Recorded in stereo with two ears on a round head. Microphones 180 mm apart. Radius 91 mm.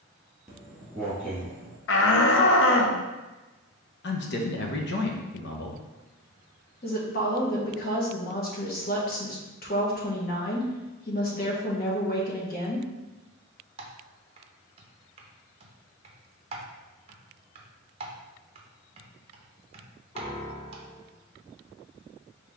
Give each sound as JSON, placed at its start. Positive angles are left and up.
{"t": 0.5, "sound": "footsteps", "side_deg": -5, "distance_m": 2.0}
{"t": 1.9, "sound": "a shout", "side_deg": 65, "distance_m": 0.8}
{"t": 4.0, "sound": "a man speaking", "side_deg": 55, "distance_m": 0.9}
{"t": 6.8, "sound": "a woman speaking", "side_deg": 45, "distance_m": 1.3}
{"t": 13.8, "sound": "typing on a keyboard", "side_deg": -30, "distance_m": 0.6}
{"t": 20.1, "sound": "a piano", "side_deg": 35, "distance_m": 1.2}